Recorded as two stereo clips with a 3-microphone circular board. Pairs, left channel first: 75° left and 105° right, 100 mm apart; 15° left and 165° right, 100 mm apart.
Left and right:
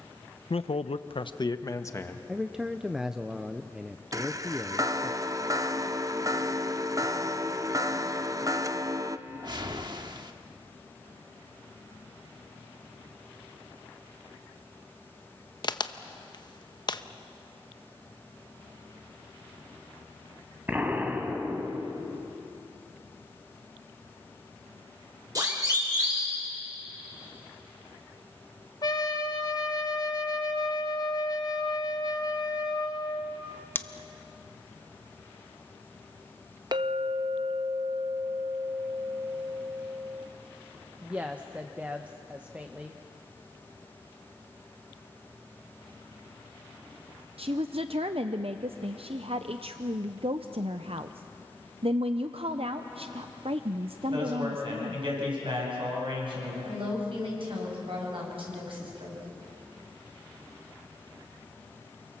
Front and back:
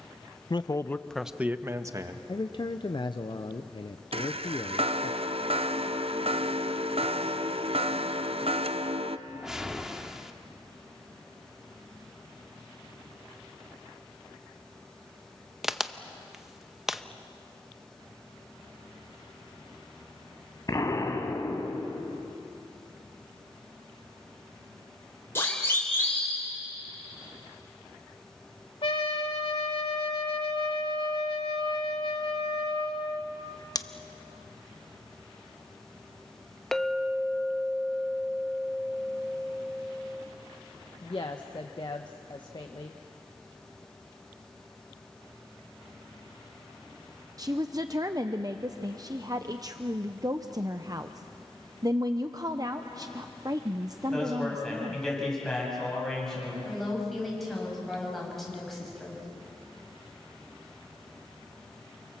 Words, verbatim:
With Oldwood pressed the ape-man's hand, I returned to Mazalon and at Dorothy. Yes, said Babs as faintly. She was determined to make us think she had a true ghost in her house. Then when you called out, she got frightened and stumbled on the stairs. Let me get these bags all arranged here. A low, feeling tone brought a lump to Noakes's throat.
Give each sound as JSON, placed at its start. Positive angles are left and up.
{"t": 0.5, "sound": "a man speaking", "azimuth_deg": 55, "distance_m": 0.8}
{"t": 2.3, "sound": "a man speaking", "azimuth_deg": -20, "distance_m": 0.7}
{"t": 4.1, "sound": "a chime", "azimuth_deg": -155, "distance_m": 0.7}
{"t": 9.3, "sound": "a whoosh", "azimuth_deg": -85, "distance_m": 1.2}
{"t": 15.6, "sound": "a crack", "azimuth_deg": 110, "distance_m": 0.8}
{"t": 20.7, "sound": "an explosion", "azimuth_deg": -35, "distance_m": 2.0}
{"t": 25.4, "sound": "a siren", "azimuth_deg": -55, "distance_m": 7.0}
{"t": 28.8, "sound": "a trumpet", "azimuth_deg": 35, "distance_m": 2.0}
{"t": 33.8, "sound": "scissors", "azimuth_deg": 20, "distance_m": 0.7}
{"t": 36.7, "sound": "a clink", "azimuth_deg": -70, "distance_m": 0.8}
{"t": 41.0, "sound": "a woman speaking", "azimuth_deg": -30, "distance_m": 1.0}
{"t": 47.4, "sound": "a woman speaking", "azimuth_deg": -115, "distance_m": 0.6}
{"t": 54.1, "sound": "a man speaking", "azimuth_deg": -70, "distance_m": 9.0}
{"t": 56.6, "sound": "a woman speaking", "azimuth_deg": -75, "distance_m": 8.5}